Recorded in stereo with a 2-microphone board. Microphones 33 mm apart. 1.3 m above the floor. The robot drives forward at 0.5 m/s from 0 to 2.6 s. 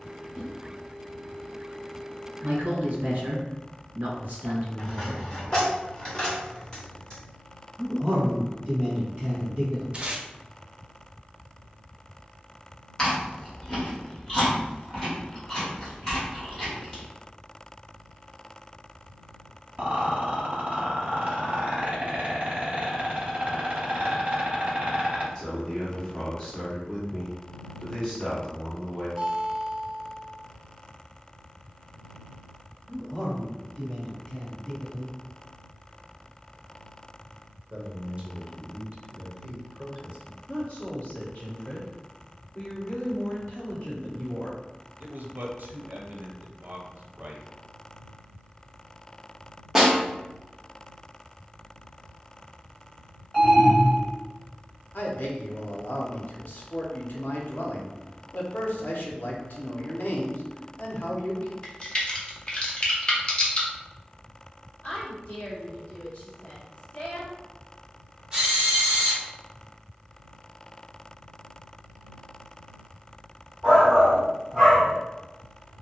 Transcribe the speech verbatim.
My cold is better, notwithstanding the weather. Who are you? Demanded Ted indignantly. Some of the other frogs started with me, but they stopped along the way. Who are you? Demanded Ted indignantly. Fellow member of the Root Their Hate protesting. Not so, said Chimtred. We are really more intelligent than you are. It was but too evident that Gog was right. I beg you will allow me to escort you to my dwelling, but first I should like to know your names and how you can. I dare you to do it, she said. Stand.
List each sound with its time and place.
0.3 s a whoosh: 15° left (ahead or behind), 1.5 m
2.4 s a man speaking: 70° right (ahead or behind), 1.0 m; by 5.2 s 65° right (ahead or behind), 1.0 m
4.8 s a dropped coin: 20° left (ahead or behind), 1.6 m
7.8 s a man speaking: 25° right (ahead or behind), 1.7 m
9.9 s tape being pulled: 35° right (ahead or behind), 0.5 m
13.0 s chewing: 20° left (ahead or behind), 1.5 m
19.8 s a rattle: 40° right (ahead or behind), 0.8 m
25.4 s a man speaking: 20° left (ahead or behind), 1.3 m
29.2 s a guitar: 25° right (ahead or behind), 0.6 m
32.9 s a man speaking: 20° left (ahead or behind), 1.1 m
37.7 s a man speaking: 35° right (ahead or behind), 0.7 m
40.5 s a woman speaking: 30° left (ahead or behind), 1.2 m
45.0 s a man speaking: 60° right (ahead or behind), 0.5 m
49.8 s a snare drum: 15° right (ahead or behind), 0.7 m
53.3 s an alarm: 10° left (ahead or behind), 1.7 m
54.9 s a man speaking: 70° left (ahead or behind), 0.6 m
61.6 s a crack: 30° left (ahead or behind), 0.6 m
64.8 s a woman speaking: 40° left (ahead or behind), 1.2 m
68.3 s a drill: 20° right (ahead or behind), 1.0 m
73.6 s a shout: 5° right (ahead or behind), 1.8 m